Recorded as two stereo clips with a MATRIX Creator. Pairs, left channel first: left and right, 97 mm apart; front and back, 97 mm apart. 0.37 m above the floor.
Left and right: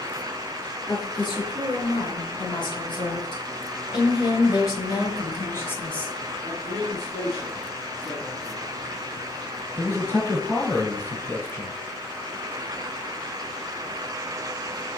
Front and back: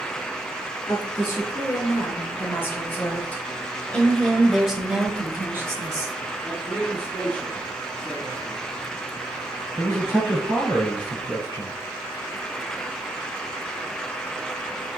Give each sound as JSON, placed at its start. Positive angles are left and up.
{"t": 0.9, "sound": "a woman speaking", "azimuth_deg": 60, "distance_m": 4.0}
{"t": 6.4, "sound": "a man speaking", "azimuth_deg": 80, "distance_m": 4.0}
{"t": 9.8, "sound": "a man speaking", "azimuth_deg": 35, "distance_m": 3.5}